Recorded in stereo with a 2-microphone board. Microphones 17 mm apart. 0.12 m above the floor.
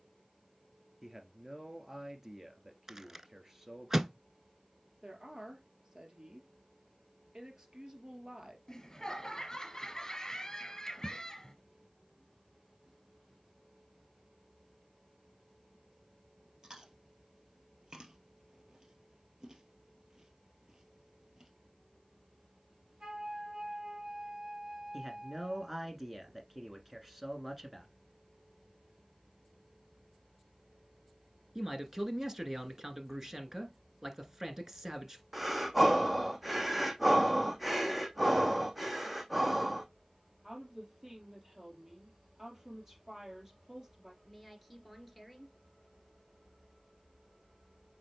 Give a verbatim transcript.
He had no idea that Kitty would care so much. "There are," said he, "inexcusable lies." He had no idea that Kitty would care so much about it. He might have killed him yesterday on account of Grushenka, like the frantic savage. Out of the thing that held me, out from its fires pulsed by... May I keep on caring?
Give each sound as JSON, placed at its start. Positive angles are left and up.
{"t": 1.0, "sound": "a man speaking", "side_deg": -25, "distance_m": 1.7}
{"t": 2.9, "sound": "a rattle", "side_deg": -30, "distance_m": 0.6}
{"t": 5.0, "sound": "a woman speaking", "side_deg": -55, "distance_m": 2.5}
{"t": 8.7, "sound": "laughter", "side_deg": 30, "distance_m": 1.3}
{"t": 10.9, "sound": "a splash", "side_deg": 10, "distance_m": 2.5}
{"t": 16.6, "sound": "chewing", "side_deg": -45, "distance_m": 1.6}
{"t": 23.0, "sound": "a flute", "side_deg": -55, "distance_m": 1.2}
{"t": 24.9, "sound": "a man speaking", "side_deg": -15, "distance_m": 1.1}
{"t": 31.6, "sound": "a man speaking", "side_deg": -30, "distance_m": 1.2}
{"t": 35.3, "sound": "breathing", "side_deg": -15, "distance_m": 1.2}
{"t": 40.4, "sound": "a woman speaking", "side_deg": -30, "distance_m": 3.5}
{"t": 44.2, "sound": "a woman speaking", "side_deg": -5, "distance_m": 1.9}